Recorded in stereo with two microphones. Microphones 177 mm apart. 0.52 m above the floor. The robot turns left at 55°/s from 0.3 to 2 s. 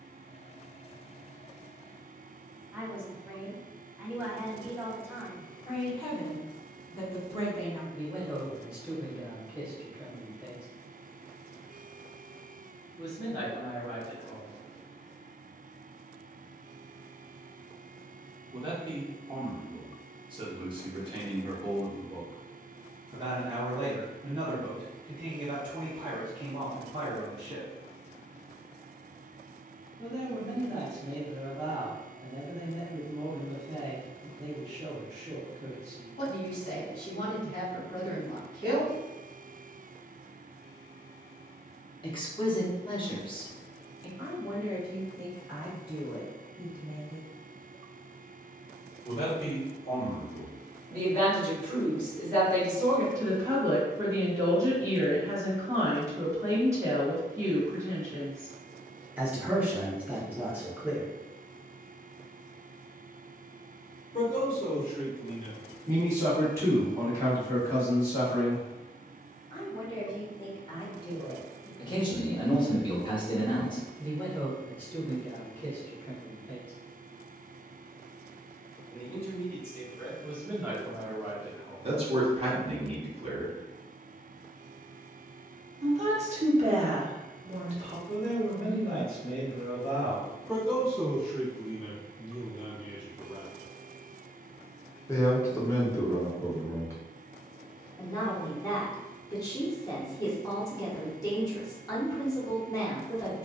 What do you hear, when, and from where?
2.7 s a woman speaking: 10° right (ahead or behind), 0.6 m
5.7 s a woman speaking: 35° left (ahead or behind), 1.1 m
7.9 s a man speaking: 5° right (ahead or behind), 1.1 m
13.0 s a man speaking: 20° right (ahead or behind), 0.8 m
18.5 s a man speaking: 30° right (ahead or behind), 0.8 m
23.1 s a man speaking: 30° right (ahead or behind), 0.8 m
30.0 s a man speaking: 20° right (ahead or behind), 0.8 m
36.2 s a woman speaking: 50° left (ahead or behind), 1.6 m
42.0 s a woman speaking: 30° left (ahead or behind), 0.7 m
44.2 s a woman speaking: 10° right (ahead or behind), 1.1 m
49.0 s a man speaking: 40° left (ahead or behind), 1.4 m
50.9 s a woman speaking: 10° left (ahead or behind), 1.5 m
53.1 s a woman speaking: 20° right (ahead or behind), 1.1 m
59.2 s a man speaking: 10° right (ahead or behind), 0.7 m
64.1 s a man speaking: 50° left (ahead or behind), 1.0 m
65.9 s a man speaking: 15° right (ahead or behind), 1.3 m
69.5 s a woman speaking: 30° left (ahead or behind), 1.1 m
71.8 s a man speaking: 25° left (ahead or behind), 0.9 m
74.0 s a man speaking: 10° left (ahead or behind), 0.9 m
78.9 s a man speaking: 15° left (ahead or behind), 0.9 m
80.2 s a man speaking: 10° right (ahead or behind), 0.8 m
81.8 s a man speaking: 35° right (ahead or behind), 1.0 m
85.8 s a woman speaking: 40° right (ahead or behind), 0.8 m
88.1 s a man speaking: 5° left (ahead or behind), 1.7 m
90.5 s a man speaking: 5° right (ahead or behind), 1.7 m
95.1 s a man speaking: 15° left (ahead or behind), 0.6 m
98.0 s a woman speaking: 20° left (ahead or behind), 0.8 m